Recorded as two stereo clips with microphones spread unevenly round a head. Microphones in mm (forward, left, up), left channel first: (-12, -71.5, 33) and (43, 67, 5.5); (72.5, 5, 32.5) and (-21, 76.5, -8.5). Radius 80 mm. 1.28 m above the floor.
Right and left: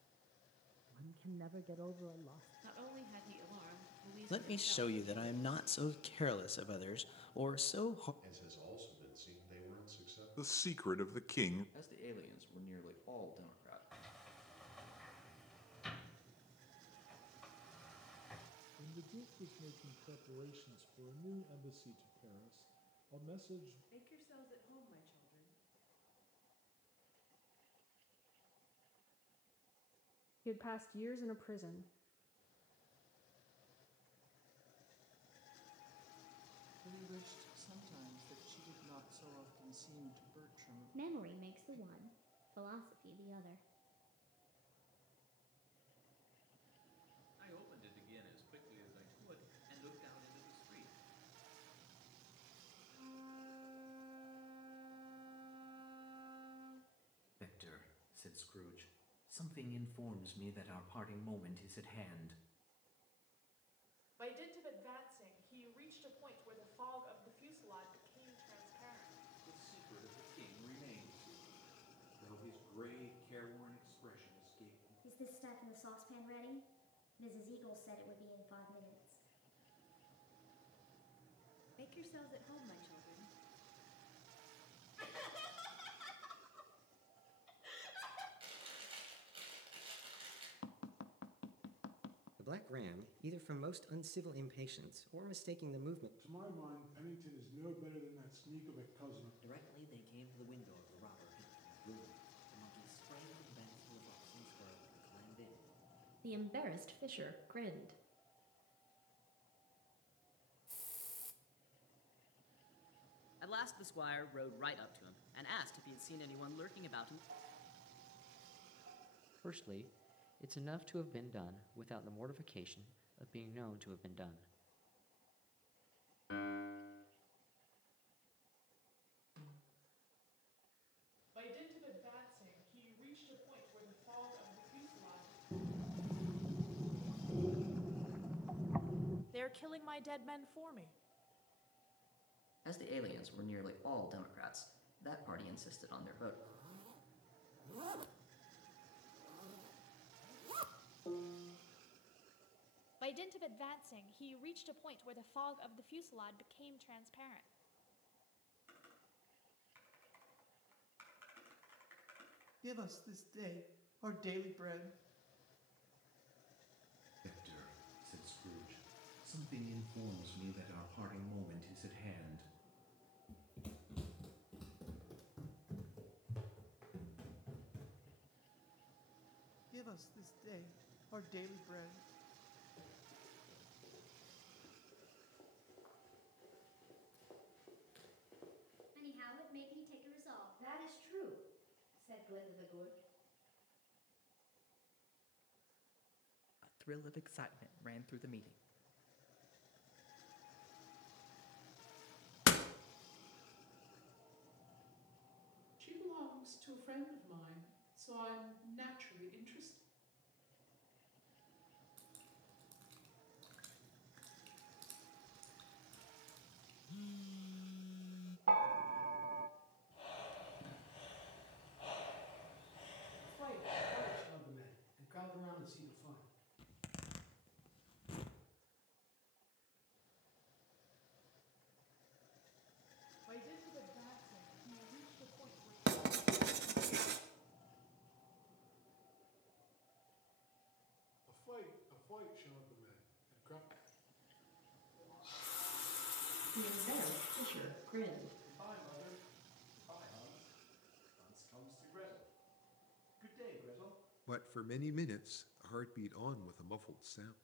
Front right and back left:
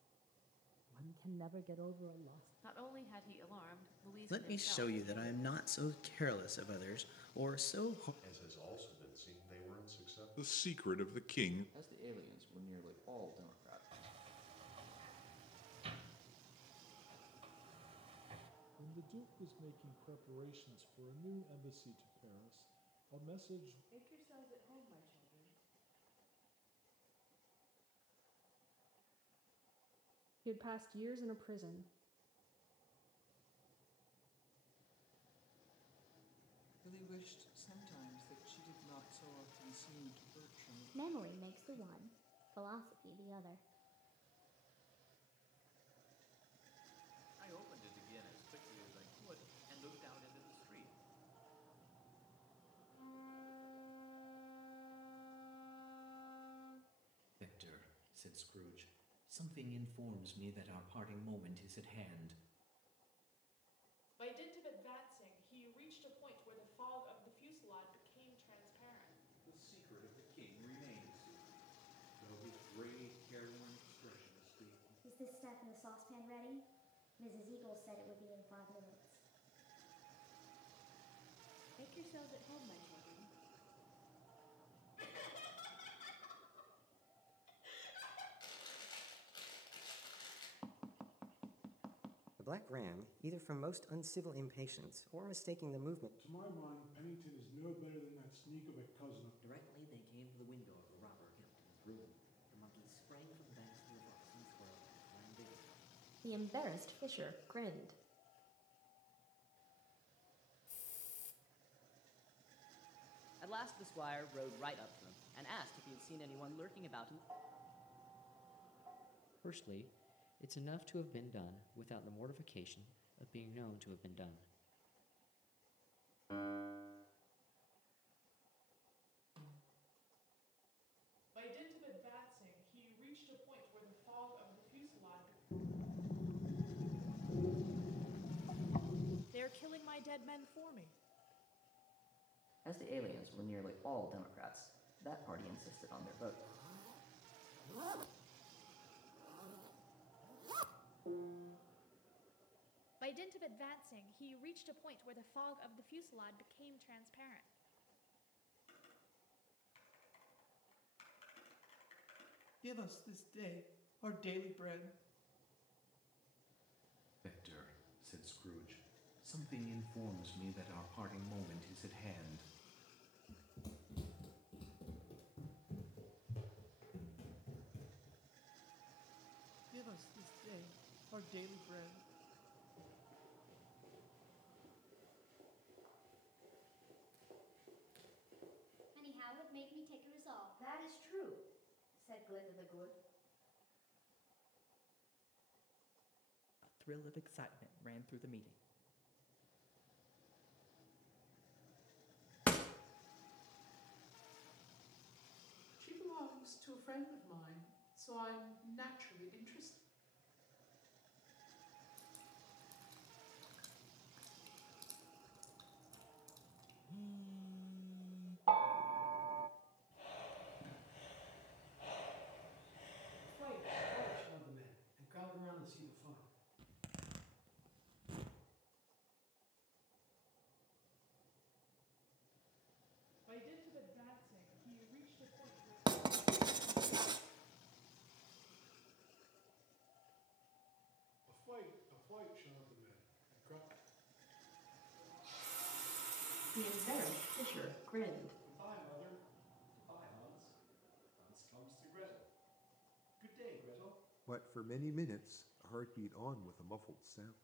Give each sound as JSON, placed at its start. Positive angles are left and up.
{"t": 0.9, "sound": "a man speaking", "azimuth_deg": 65, "distance_m": 0.9}
{"t": 2.6, "sound": "a woman speaking", "azimuth_deg": 35, "distance_m": 2.5}
{"t": 4.3, "sound": "a man speaking", "azimuth_deg": -55, "distance_m": 0.8}
{"t": 8.2, "sound": "a man speaking", "azimuth_deg": 35, "distance_m": 5.5}
{"t": 10.4, "sound": "a man speaking", "azimuth_deg": -40, "distance_m": 0.7}
{"t": 11.7, "sound": "a man speaking", "azimuth_deg": -160, "distance_m": 1.9}
{"t": 13.9, "sound": "a sliding door", "azimuth_deg": -175, "distance_m": 1.1}
{"t": 18.8, "sound": "a man speaking", "azimuth_deg": 120, "distance_m": 1.0}
{"t": 23.9, "sound": "a woman speaking", "azimuth_deg": -145, "distance_m": 3.5}
{"t": 30.4, "sound": "a woman speaking", "azimuth_deg": 170, "distance_m": 0.6}
{"t": 36.8, "sound": "a woman speaking", "azimuth_deg": 5, "distance_m": 2.0}
{"t": 40.9, "sound": "a woman speaking", "azimuth_deg": 90, "distance_m": 0.9}
{"t": 47.4, "sound": "a man speaking", "azimuth_deg": 70, "distance_m": 2.5}
{"t": 52.9, "sound": "a flute", "azimuth_deg": 10, "distance_m": 1.5}
{"t": 57.4, "sound": "a man speaking", "azimuth_deg": 170, "distance_m": 2.0}
{"t": 64.2, "sound": "a woman speaking", "azimuth_deg": -5, "distance_m": 4.0}
{"t": 69.5, "sound": "a man speaking", "azimuth_deg": -50, "distance_m": 3.0}
{"t": 75.0, "sound": "a woman speaking", "azimuth_deg": -125, "distance_m": 2.5}
{"t": 81.8, "sound": "a woman speaking", "azimuth_deg": -85, "distance_m": 2.5}
{"t": 85.0, "sound": "laughter", "azimuth_deg": -20, "distance_m": 7.0}
{"t": 88.4, "sound": "chewing", "azimuth_deg": 10, "distance_m": 4.5}
{"t": 90.6, "sound": "tapping", "azimuth_deg": -130, "distance_m": 0.8}
{"t": 92.4, "sound": "a man speaking", "azimuth_deg": 75, "distance_m": 1.0}
{"t": 96.2, "sound": "a man speaking", "azimuth_deg": 0, "distance_m": 2.0}
{"t": 99.4, "sound": "a man speaking", "azimuth_deg": -70, "distance_m": 3.0}
{"t": 106.2, "sound": "a woman speaking", "azimuth_deg": 90, "distance_m": 1.6}
{"t": 110.7, "sound": "a hiss", "azimuth_deg": -25, "distance_m": 1.3}
{"t": 113.4, "sound": "a man speaking", "azimuth_deg": -125, "distance_m": 0.9}
{"t": 117.3, "sound": "a bell", "azimuth_deg": 70, "distance_m": 2.0}
{"t": 119.4, "sound": "a man speaking", "azimuth_deg": -15, "distance_m": 0.8}
{"t": 126.3, "sound": "a piano", "azimuth_deg": -105, "distance_m": 1.4}
{"t": 129.4, "sound": "a snare drum", "azimuth_deg": 95, "distance_m": 5.0}
{"t": 131.3, "sound": "a woman speaking", "azimuth_deg": 120, "distance_m": 8.0}
{"t": 135.5, "sound": "breathing", "azimuth_deg": -15, "distance_m": 0.7}
{"t": 139.3, "sound": "a woman speaking", "azimuth_deg": -20, "distance_m": 0.8}
{"t": 142.7, "sound": "a man speaking", "azimuth_deg": -120, "distance_m": 2.0}
{"t": 146.4, "sound": "a zipper", "azimuth_deg": 115, "distance_m": 0.7}
{"t": 151.1, "sound": "a piano", "azimuth_deg": -175, "distance_m": 1.9}
{"t": 153.0, "sound": "a woman speaking", "azimuth_deg": -60, "distance_m": 0.7}
{"t": 158.7, "sound": "typing on a keyboard", "azimuth_deg": -10, "distance_m": 5.0}
{"t": 162.6, "sound": "a man speaking", "azimuth_deg": 5, "distance_m": 2.0}
{"t": 167.2, "sound": "a man speaking", "azimuth_deg": 50, "distance_m": 2.0}
{"t": 173.3, "sound": "running footsteps", "azimuth_deg": -55, "distance_m": 1.6}
{"t": 179.7, "sound": "a man speaking", "azimuth_deg": 180, "distance_m": 0.9}
{"t": 182.8, "sound": "running footsteps", "azimuth_deg": -175, "distance_m": 8.5}
{"t": 188.9, "sound": "a woman speaking", "azimuth_deg": 95, "distance_m": 4.5}
{"t": 190.6, "sound": "a woman speaking", "azimuth_deg": 30, "distance_m": 8.0}
{"t": 196.6, "sound": "a man speaking", "azimuth_deg": -85, "distance_m": 0.8}
{"t": 202.5, "sound": "a door slam", "azimuth_deg": -120, "distance_m": 1.2}
{"t": 205.8, "sound": "a woman speaking", "azimuth_deg": 25, "distance_m": 4.5}
{"t": 212.0, "sound": "dripping", "azimuth_deg": 75, "distance_m": 3.0}
{"t": 216.9, "sound": "a phone buzzing", "azimuth_deg": -110, "distance_m": 0.8}
{"t": 218.5, "sound": "a bell", "azimuth_deg": 105, "distance_m": 1.0}
{"t": 219.9, "sound": "breathing", "azimuth_deg": -60, "distance_m": 3.0}
{"t": 223.2, "sound": "a man speaking", "azimuth_deg": 180, "distance_m": 8.5}
{"t": 226.6, "sound": "a zipper", "azimuth_deg": -170, "distance_m": 1.0}
{"t": 233.3, "sound": "a woman speaking", "azimuth_deg": 180, "distance_m": 3.0}
{"t": 235.9, "sound": "writing", "azimuth_deg": 90, "distance_m": 1.4}
{"t": 241.3, "sound": "a man speaking", "azimuth_deg": -175, "distance_m": 5.0}
{"t": 243.7, "sound": "a running tap", "azimuth_deg": -170, "distance_m": 3.0}
{"t": 246.6, "sound": "a woman speaking", "azimuth_deg": 40, "distance_m": 9.5}
{"t": 248.4, "sound": "a man speaking", "azimuth_deg": 140, "distance_m": 9.0}
{"t": 254.3, "sound": "a man speaking", "azimuth_deg": -115, "distance_m": 0.7}